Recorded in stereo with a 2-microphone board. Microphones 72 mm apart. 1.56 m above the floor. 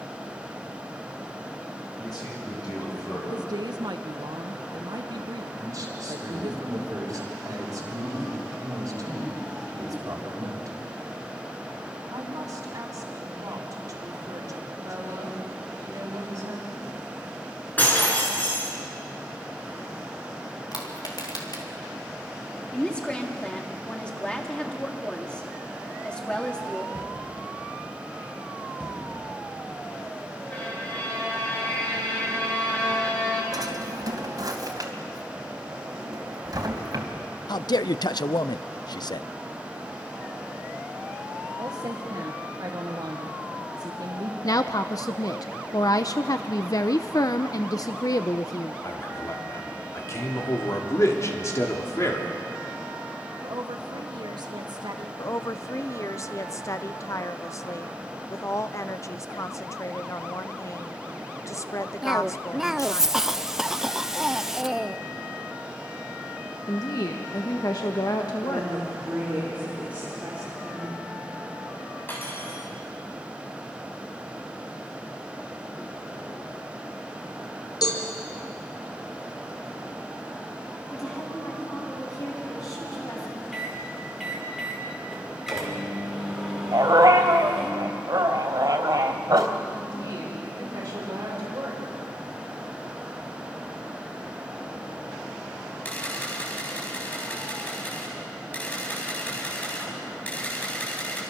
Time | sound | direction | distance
2.0 | a man speaking | 65° left (ahead or behind) | 8 m
3.3 | a woman speaking | 75° right (ahead or behind) | 1.1 m
5.6 | a man speaking | 45° right (ahead or behind) | 6.5 m
12.1 | a woman speaking | 55° right (ahead or behind) | 4.5 m
14.8 | a woman speaking | 40° right (ahead or behind) | 8 m
17.8 | breaking glass | 25° left (ahead or behind) | 6 m
20.7 | crushing | 70° left (ahead or behind) | 3.5 m
22.7 | a woman speaking | 10° left (ahead or behind) | 2.5 m
26.9 | a thud | 20° left (ahead or behind) | 9 m
30.5 | a violin | 20° left (ahead or behind) | 9.5 m
33.5 | a drawer | 60° right (ahead or behind) | 2.5 m
37.5 | a man speaking | 75° left (ahead or behind) | 0.5 m
41.6 | a woman speaking | 50° right (ahead or behind) | 1.7 m
44.4 | a woman speaking | 55° left (ahead or behind) | 0.7 m
48.8 | a man speaking | 45° left (ahead or behind) | 3 m
53.4 | a woman speaking | 80° right | 1.1 m
55.2 | a woman speaking | 45° left (ahead or behind) | 0.7 m
62.0 | a cough | 10° right (ahead or behind) | 0.8 m
66.7 | a woman speaking | 65° left (ahead or behind) | 1.5 m
68.4 | a woman speaking | 20° right (ahead or behind) | 5.5 m
72.1 | cutlery clinking | 30° left (ahead or behind) | 6.5 m
77.8 | a cowbell | 70° left (ahead or behind) | 3.5 m
80.9 | a woman speaking | 50° left (ahead or behind) | 9 m
83.5 | a microwave | centre (ahead or behind) | 5 m
86.7 | a dog barking | 65° right (ahead or behind) | 2.5 m
89.8 | a woman speaking | 35° right (ahead or behind) | 6 m
95.8 | a camera shutter | 25° left (ahead or behind) | 9.5 m